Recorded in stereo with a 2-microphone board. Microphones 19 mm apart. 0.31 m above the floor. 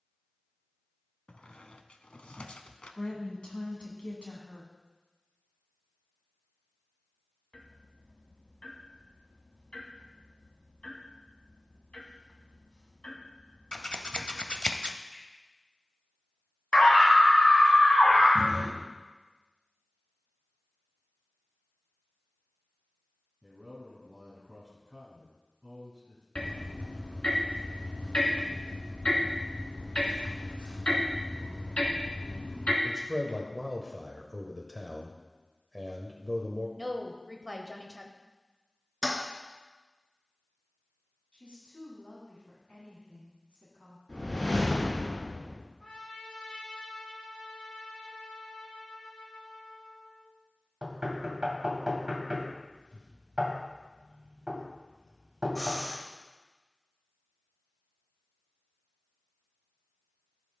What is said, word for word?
Grabbing time to get to her. A railroad line across the continent owns its It spread like wildfire over the town, and though the more No, replied Johnny Chuck. She's too lovely for anything, said Kong.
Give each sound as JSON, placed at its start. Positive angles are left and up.
{"t": 1.3, "sound": "a squeak", "side_deg": 65, "distance_m": 0.6}
{"t": 2.9, "sound": "a woman speaking", "side_deg": 60, "distance_m": 2.5}
{"t": 7.5, "sound": "ticking", "side_deg": 50, "distance_m": 1.3}
{"t": 13.7, "sound": "scissors", "side_deg": 45, "distance_m": 0.5}
{"t": 15.1, "sound": "a finger snap", "side_deg": 25, "distance_m": 4.0}
{"t": 16.7, "sound": "a scream", "side_deg": 60, "distance_m": 1.8}
{"t": 23.4, "sound": "a man speaking", "side_deg": -25, "distance_m": 2.0}
{"t": 26.4, "sound": "ticking", "side_deg": 75, "distance_m": 1.5}
{"t": 32.8, "sound": "a man speaking", "side_deg": 5, "distance_m": 0.9}
{"t": 36.8, "sound": "a woman speaking", "side_deg": -5, "distance_m": 1.0}
{"t": 39.0, "sound": "a toilet flushing", "side_deg": -20, "distance_m": 1.4}
{"t": 41.3, "sound": "a woman speaking", "side_deg": 65, "distance_m": 3.0}
{"t": 44.1, "sound": "a whoosh", "side_deg": 75, "distance_m": 4.0}
{"t": 45.8, "sound": "a trumpet", "side_deg": 45, "distance_m": 2.0}
{"t": 50.8, "sound": "knocking", "side_deg": -40, "distance_m": 1.7}
{"t": 55.5, "sound": "breathing", "side_deg": 30, "distance_m": 1.7}